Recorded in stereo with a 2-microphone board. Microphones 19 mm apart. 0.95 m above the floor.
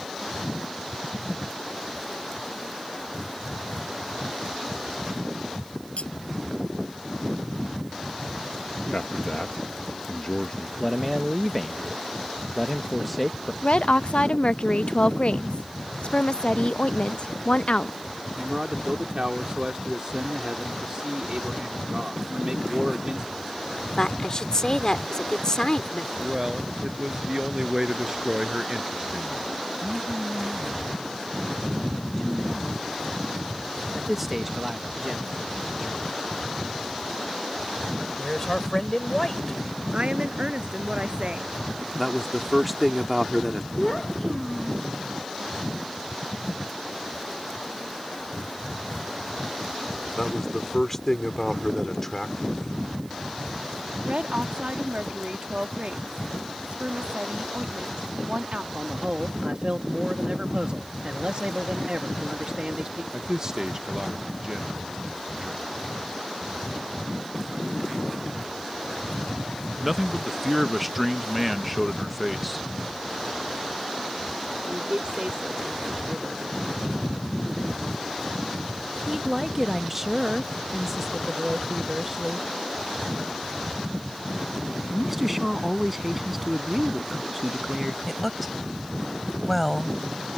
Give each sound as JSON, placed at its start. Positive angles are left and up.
{"t": 6.0, "sound": "cutlery clinking", "side_deg": 60}
{"t": 8.9, "sound": "a man speaking", "side_deg": 35}
{"t": 10.8, "sound": "a man speaking", "side_deg": 5}
{"t": 13.6, "sound": "a woman speaking", "side_deg": 65}
{"t": 18.4, "sound": "a man speaking", "side_deg": -45}
{"t": 24.0, "sound": "a woman speaking", "side_deg": 40}
{"t": 26.2, "sound": "a man speaking", "side_deg": -35}
{"t": 29.8, "sound": "a woman speaking", "side_deg": 20}
{"t": 34.0, "sound": "a man speaking", "side_deg": -15}
{"t": 38.2, "sound": "a man speaking", "side_deg": 25}
{"t": 39.9, "sound": "a woman speaking", "side_deg": -50}
{"t": 42.0, "sound": "a man speaking", "side_deg": -10}
{"t": 43.8, "sound": "a child speaking", "side_deg": 5}
{"t": 50.1, "sound": "a man speaking", "side_deg": 20}
{"t": 54.0, "sound": "a woman speaking", "side_deg": -70}
{"t": 58.7, "sound": "a man speaking", "side_deg": -60}
{"t": 63.1, "sound": "a man speaking", "side_deg": -30}
{"t": 69.8, "sound": "a man speaking", "side_deg": 0}
{"t": 74.7, "sound": "a woman speaking", "side_deg": -65}
{"t": 79.1, "sound": "a woman speaking", "side_deg": -20}
{"t": 84.9, "sound": "a man speaking", "side_deg": -15}
{"t": 88.1, "sound": "a woman speaking", "side_deg": 5}